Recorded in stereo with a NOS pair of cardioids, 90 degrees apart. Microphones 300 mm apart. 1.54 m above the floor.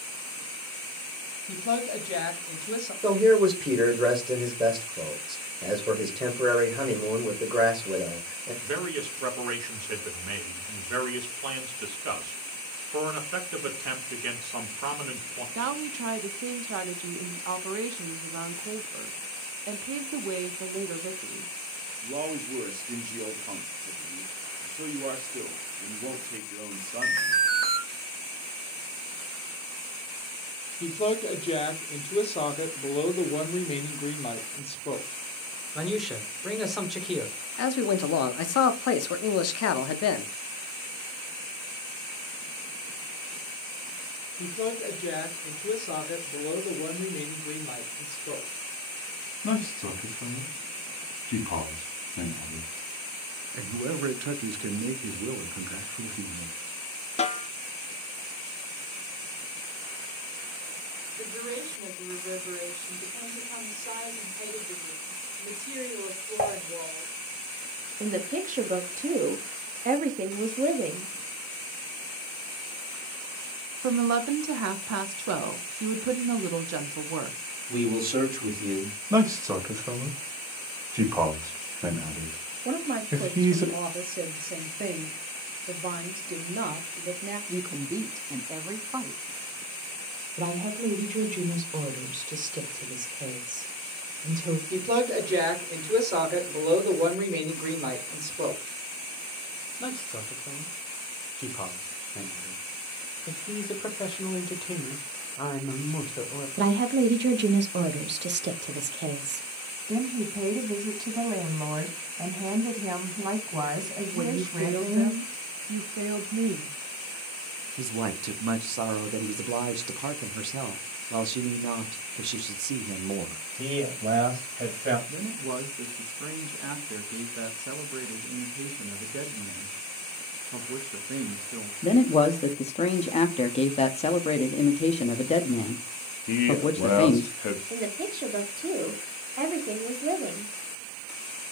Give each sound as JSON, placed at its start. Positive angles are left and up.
{"t": 1.5, "sound": "a woman speaking", "azimuth_deg": 60, "distance_m": 1.1}
{"t": 3.0, "sound": "a man speaking", "azimuth_deg": -15, "distance_m": 1.1}
{"t": 8.6, "sound": "a man speaking", "azimuth_deg": -65, "distance_m": 1.1}
{"t": 15.6, "sound": "a woman speaking", "azimuth_deg": -50, "distance_m": 0.7}
{"t": 22.0, "sound": "a man speaking", "azimuth_deg": -30, "distance_m": 1.0}
{"t": 27.0, "sound": "an alarm", "azimuth_deg": -30, "distance_m": 1.4}
{"t": 30.8, "sound": "a woman speaking", "azimuth_deg": 20, "distance_m": 0.7}
{"t": 35.8, "sound": "a man speaking", "azimuth_deg": 0, "distance_m": 0.9}
{"t": 37.6, "sound": "a man speaking", "azimuth_deg": 55, "distance_m": 0.7}
{"t": 44.4, "sound": "a woman speaking", "azimuth_deg": 50, "distance_m": 0.9}
{"t": 49.4, "sound": "a man speaking", "azimuth_deg": 55, "distance_m": 1.2}
{"t": 53.5, "sound": "a man speaking", "azimuth_deg": -65, "distance_m": 0.6}
{"t": 57.2, "sound": "a snare drum", "azimuth_deg": 20, "distance_m": 0.5}
{"t": 61.2, "sound": "a woman speaking", "azimuth_deg": -35, "distance_m": 1.4}
{"t": 66.4, "sound": "dishes clattering", "azimuth_deg": -35, "distance_m": 1.6}
{"t": 68.0, "sound": "a woman speaking", "azimuth_deg": -25, "distance_m": 0.8}
{"t": 73.8, "sound": "a woman speaking", "azimuth_deg": -60, "distance_m": 0.6}
{"t": 77.7, "sound": "a man speaking", "azimuth_deg": -30, "distance_m": 1.5}
{"t": 79.1, "sound": "a man speaking", "azimuth_deg": -10, "distance_m": 1.1}
{"t": 82.7, "sound": "a woman speaking", "azimuth_deg": -30, "distance_m": 0.9}
{"t": 87.5, "sound": "a woman speaking", "azimuth_deg": -10, "distance_m": 0.6}
{"t": 90.4, "sound": "a woman speaking", "azimuth_deg": -25, "distance_m": 1.2}
{"t": 94.7, "sound": "a woman speaking", "azimuth_deg": -35, "distance_m": 1.4}
{"t": 99.8, "sound": "a man speaking", "azimuth_deg": 15, "distance_m": 0.9}
{"t": 106.6, "sound": "a woman speaking", "azimuth_deg": -35, "distance_m": 0.6}
{"t": 109.9, "sound": "a woman speaking", "azimuth_deg": -15, "distance_m": 1.3}
{"t": 114.1, "sound": "a woman speaking", "azimuth_deg": -65, "distance_m": 0.6}
{"t": 117.8, "sound": "a man speaking", "azimuth_deg": -70, "distance_m": 0.6}
{"t": 123.6, "sound": "a man speaking", "azimuth_deg": -35, "distance_m": 1.7}
{"t": 125.1, "sound": "a man speaking", "azimuth_deg": -50, "distance_m": 0.9}
{"t": 131.8, "sound": "a man speaking", "azimuth_deg": 20, "distance_m": 0.6}
{"t": 136.3, "sound": "a man speaking", "azimuth_deg": 70, "distance_m": 0.8}
{"t": 137.7, "sound": "a woman speaking", "azimuth_deg": -30, "distance_m": 1.1}